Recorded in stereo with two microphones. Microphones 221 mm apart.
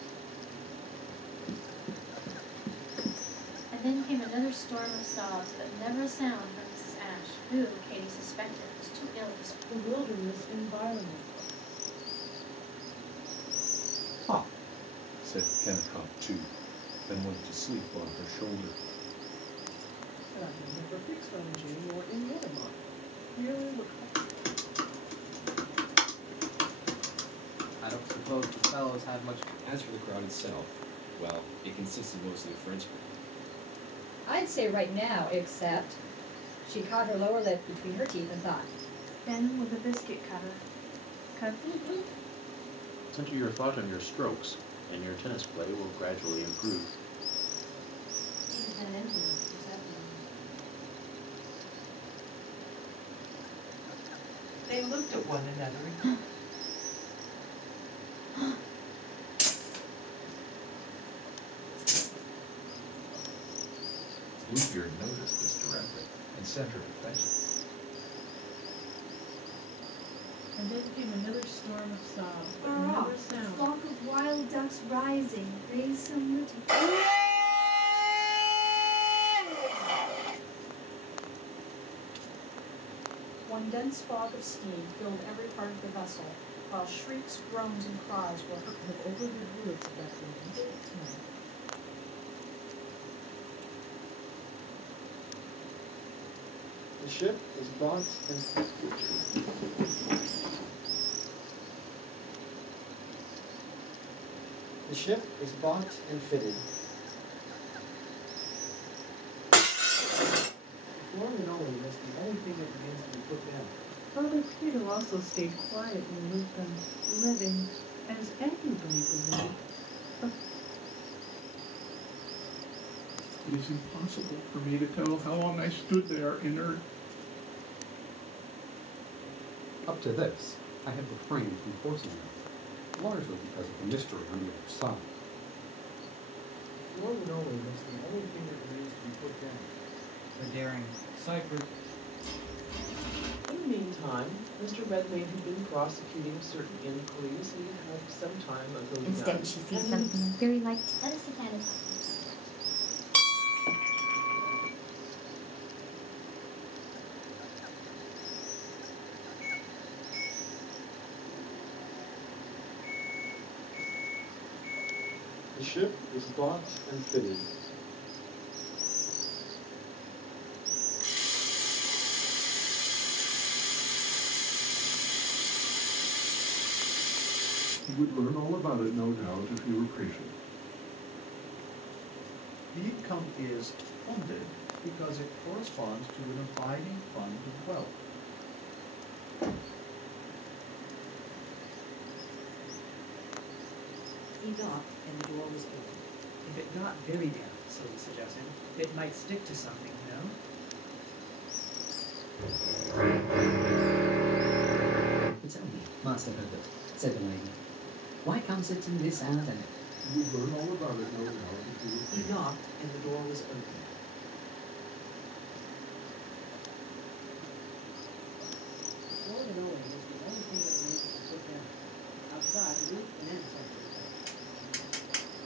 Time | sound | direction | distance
1.1 | running footsteps | 20° left (ahead or behind) | 1.4 m
3.7 | a woman speaking | 5° left (ahead or behind) | 1.2 m
9.7 | a woman speaking | 35° left (ahead or behind) | 1.6 m
14.3 | a man speaking | 15° right (ahead or behind) | 0.6 m
20.3 | a woman speaking | 25° left (ahead or behind) | 0.9 m
24.1 | typing on a keyboard | 60° left (ahead or behind) | 0.6 m
27.8 | a man speaking | 20° left (ahead or behind) | 0.6 m
29.6 | a man speaking | 30° right (ahead or behind) | 0.7 m
34.3 | a woman speaking | 30° left (ahead or behind) | 1.6 m
39.3 | a woman speaking | 5° left (ahead or behind) | 1.0 m
41.6 | a child speaking | 25° left (ahead or behind) | 1.5 m
43.1 | a man speaking | 25° left (ahead or behind) | 0.6 m
48.5 | a woman speaking | 15° left (ahead or behind) | 1.7 m
54.7 | a woman speaking | 5° right (ahead or behind) | 2.0 m
56.0 | a gasp | 30° right (ahead or behind) | 1.5 m
59.4 | crumpling | 5° right (ahead or behind) | 1.7 m
64.4 | a man speaking | centre (ahead or behind) | 1.7 m
70.6 | a woman speaking | 45° right (ahead or behind) | 0.9 m
72.6 | a woman speaking | 20° right (ahead or behind) | 1.8 m
76.7 | a blender | 35° left (ahead or behind) | 1.7 m
83.5 | a woman speaking | 15° left (ahead or behind) | 1.6 m
88.8 | a woman speaking | 20° right (ahead or behind) | 0.6 m
90.6 | a cowbell | 25° left (ahead or behind) | 1.5 m
97.0 | a man speaking | 10° left (ahead or behind) | 1.5 m
98.6 | running footsteps | 45° right (ahead or behind) | 1.1 m
104.9 | a man speaking | 30° right (ahead or behind) | 1.5 m
109.5 | breaking glass | 85° right | 1.1 m
111.0 | a man speaking | 20° right (ahead or behind) | 1.8 m
114.2 | a woman speaking | centre (ahead or behind) | 1.4 m
119.3 | a clunk | 80° right | 0.6 m
123.5 | a man speaking | 25° left (ahead or behind) | 0.8 m
129.9 | a man speaking | 20° right (ahead or behind) | 0.7 m
136.8 | a man speaking | 20° left (ahead or behind) | 0.9 m
140.4 | a man speaking | 35° right (ahead or behind) | 1.1 m
141.7 | a rattle | 20° left (ahead or behind) | 0.8 m
143.5 | a woman speaking | 5° right (ahead or behind) | 1.6 m
149.0 | a woman speaking | centre (ahead or behind) | 0.5 m
151.0 | a woman speaking | 20° left (ahead or behind) | 0.8 m
153.1 | a bell | 5° left (ahead or behind) | 1.0 m
159.4 | a microwave | 25° left (ahead or behind) | 0.7 m
165.6 | a man speaking | 5° left (ahead or behind) | 0.9 m
171.0 | a running tap | 65° left (ahead or behind) | 0.5 m
177.9 | a man speaking | 5° left (ahead or behind) | 1.1 m
182.7 | a man speaking | 45° left (ahead or behind) | 0.9 m
189.4 | knocking | 10° left (ahead or behind) | 0.9 m
194.4 | a woman speaking | 40° left (ahead or behind) | 0.8 m
196.5 | a man speaking | 45° right (ahead or behind) | 0.8 m
202.4 | a drill | 65° right (ahead or behind) | 1.2 m
205.4 | a man speaking | 15° right (ahead or behind) | 1.1 m
210.0 | a man speaking | 30° right (ahead or behind) | 1.1 m
212.1 | a woman speaking | 35° left (ahead or behind) | 1.2 m
219.1 | a man speaking | 45° right (ahead or behind) | 0.9 m
224.3 | tapping | 65° left (ahead or behind) | 0.7 m